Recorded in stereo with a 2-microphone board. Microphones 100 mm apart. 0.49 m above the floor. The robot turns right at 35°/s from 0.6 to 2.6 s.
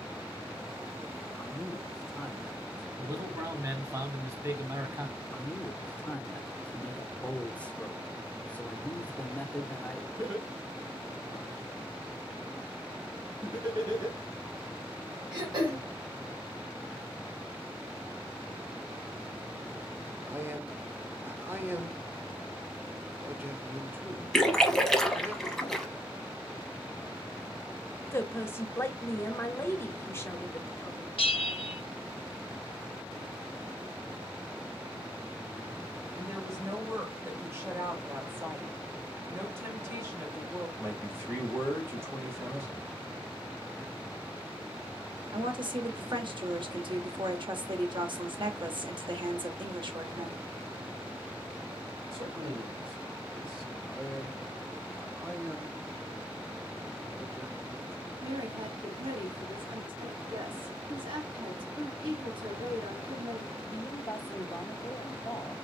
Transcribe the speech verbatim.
I knew it was time now. The little brown man found in his big Americano. I knew it was time now to make a bold stroke. So I used the method that I... I am... I am... a gentleman too. Go Percy Blakeney and my lady, who shall live in the public. And there was no work that would shut out that sight. No temptation of the world. Might be three words or twenty thousand. I want to see what the French jurors can do before I trust Lady Jocelyn's necklace into the hands of English workmen. Certainly. I am... I am... Mary had to get ready for this unexpected guest, whose appetites weren't equal to wait on good motive.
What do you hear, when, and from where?
1.4 s a man speaking: 160° left, 1.3 m; by 2.9 s 155° right, 1.3 m
3.0 s a man speaking: 35° right (ahead or behind), 1.6 m
5.3 s a man speaking: 15° left (ahead or behind), 1.0 m
10.2 s laughter: 50° right (ahead or behind), 3 m
15.3 s throat clearing: 45° right (ahead or behind), 2 m
20.3 s a man speaking: 20° right (ahead or behind), 0.9 m
24.3 s a splash: 5° left (ahead or behind), 1.0 m
28.1 s a woman speaking: 25° left (ahead or behind), 1.2 m
31.2 s a bell: 65° left (ahead or behind), 0.6 m
36.2 s a woman speaking: 25° right (ahead or behind), 2.5 m
40.8 s a man speaking: 25° right (ahead or behind), 2.5 m
45.3 s a woman speaking: 55° right (ahead or behind), 1.3 m
52.1 s a man speaking: 70° right (ahead or behind), 2.5 m
53.9 s a man speaking: 30° right (ahead or behind), 3 m
58.2 s a woman speaking: 55° right (ahead or behind), 2.5 m
63.6 s a woman speaking: 20° left (ahead or behind), 1.2 m